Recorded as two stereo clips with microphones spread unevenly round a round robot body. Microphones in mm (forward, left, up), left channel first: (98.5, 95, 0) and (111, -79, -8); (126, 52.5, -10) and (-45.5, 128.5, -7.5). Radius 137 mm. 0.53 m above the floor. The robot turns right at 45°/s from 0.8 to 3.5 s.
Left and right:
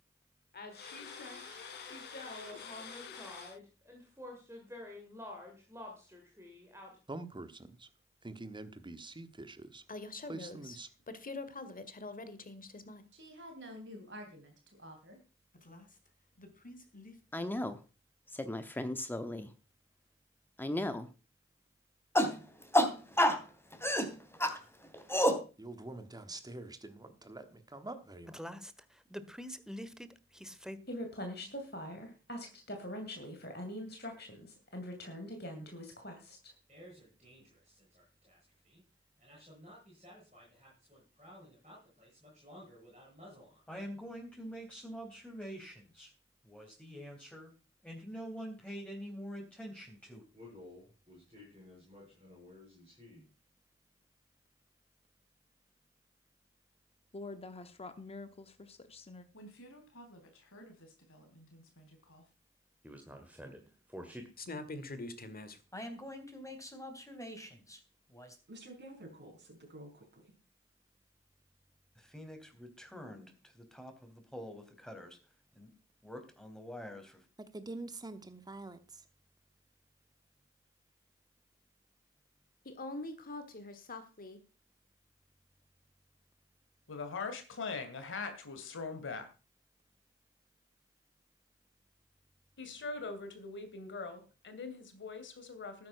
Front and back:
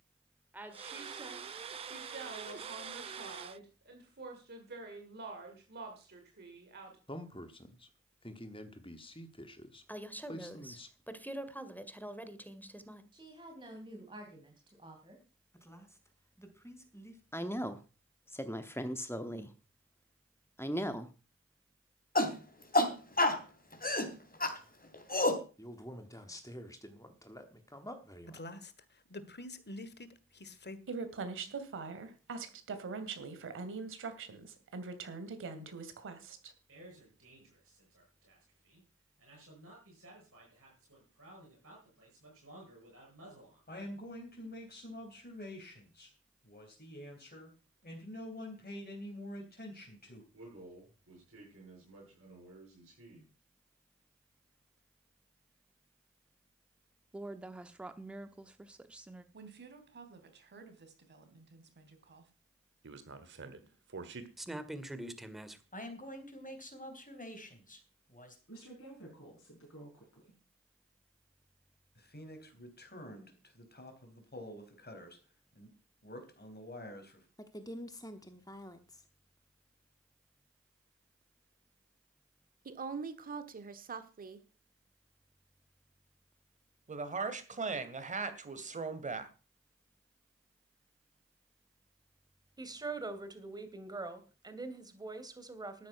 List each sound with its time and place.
0.5 s a woman speaking: 75° left, 2 m; by 7.0 s 160° right, 2 m
7.1 s a man speaking: 60° right, 1.1 m
9.9 s a woman speaking: 55° left, 2 m
13.1 s a woman speaking: 130° right, 3 m
15.5 s a man speaking: 50° left, 4 m
17.3 s a woman speaking: 25° left, 0.9 m
22.1 s a shout: 15° left, 3.5 m
25.6 s a man speaking: 70° right, 1.3 m
28.3 s a man speaking: straight ahead, 1.7 m
30.9 s a woman speaking: 150° left, 2.5 m
36.7 s a man speaking: 155° right, 8 m
43.7 s a man speaking: 10° left, 3.5 m
50.3 s a man speaking: 155° right, 8 m
57.1 s a woman speaking: 75° left, 0.9 m
59.3 s a woman speaking: 130° left, 3 m
62.8 s a man speaking: 170° right, 1.4 m
64.4 s a man speaking: 65° left, 2 m
65.7 s a man speaking: 20° left, 4 m
68.5 s a woman speaking: 65° right, 5 m
72.0 s a man speaking: 5° left, 4 m
77.4 s a woman speaking: 70° right, 0.9 m
82.7 s a woman speaking: 130° left, 1.5 m
86.9 s a woman speaking: 105° left, 2.5 m
92.6 s a woman speaking: 85° left, 2.5 m